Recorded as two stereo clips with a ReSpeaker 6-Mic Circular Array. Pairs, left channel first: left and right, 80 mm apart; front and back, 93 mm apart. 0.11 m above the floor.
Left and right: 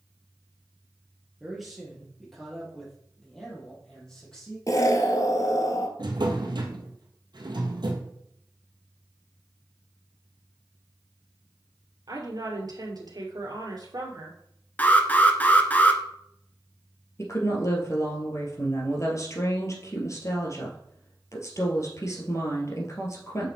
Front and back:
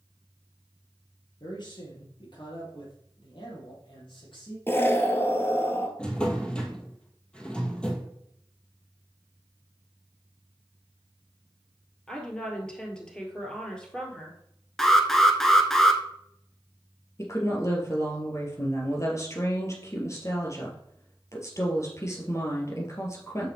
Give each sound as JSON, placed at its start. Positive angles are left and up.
{"t": 1.4, "sound": "a man speaking", "azimuth_deg": -5, "distance_m": 3.0}
{"t": 4.7, "sound": "an explosion", "azimuth_deg": 60, "distance_m": 1.1}
{"t": 6.0, "sound": "a drawer", "azimuth_deg": -80, "distance_m": 1.4}
{"t": 12.1, "sound": "a woman speaking", "azimuth_deg": -80, "distance_m": 2.0}
{"t": 14.8, "sound": "an alarm", "azimuth_deg": 80, "distance_m": 1.0}
{"t": 17.2, "sound": "a woman speaking", "azimuth_deg": 50, "distance_m": 2.0}